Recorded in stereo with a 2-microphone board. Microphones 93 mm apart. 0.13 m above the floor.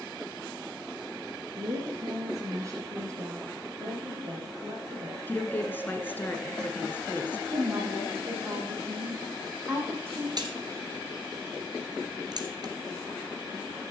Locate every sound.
1.6 s a woman speaking: 35° right (ahead or behind), 1.7 m
3.8 s a woman speaking: 45° right (ahead or behind), 6.5 m
5.3 s a woman speaking: 20° left (ahead or behind), 1.3 m
7.5 s a woman speaking: 25° right (ahead or behind), 6.5 m
10.4 s a crack: 50° right (ahead or behind), 1.8 m